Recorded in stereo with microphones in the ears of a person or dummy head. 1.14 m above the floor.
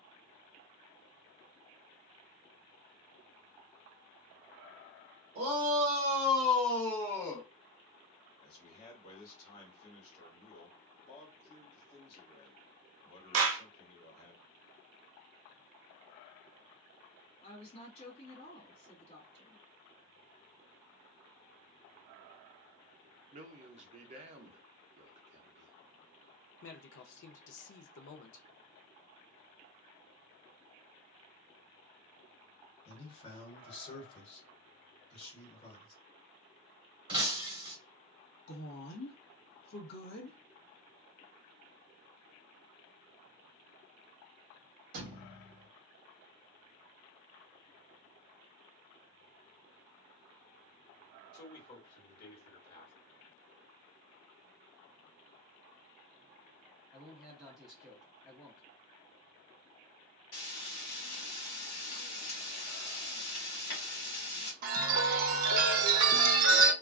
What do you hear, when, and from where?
5.3 s a shout: 40° right (ahead or behind), 0.7 m; by 7.5 s 25° left (ahead or behind), 1.3 m
8.4 s a man speaking: 40° left (ahead or behind), 1.5 m
13.3 s a clap: 70° right (ahead or behind), 0.6 m
17.4 s a woman speaking: 40° left (ahead or behind), 1.7 m
23.3 s a man speaking: 40° right (ahead or behind), 0.5 m
26.6 s a man speaking: 55° left (ahead or behind), 0.6 m
32.9 s a man speaking: 40° left (ahead or behind), 1.7 m
37.1 s breaking glass: 30° right (ahead or behind), 0.7 m
38.5 s a woman speaking: 70° left (ahead or behind), 1.2 m
44.9 s a thud: 60° right (ahead or behind), 0.8 m
51.3 s a man speaking: 30° left (ahead or behind), 1.4 m
56.9 s a man speaking: 5° right (ahead or behind), 0.7 m
60.3 s frying: 40° left (ahead or behind), 1.0 m
64.6 s a chime: 45° right (ahead or behind), 0.7 m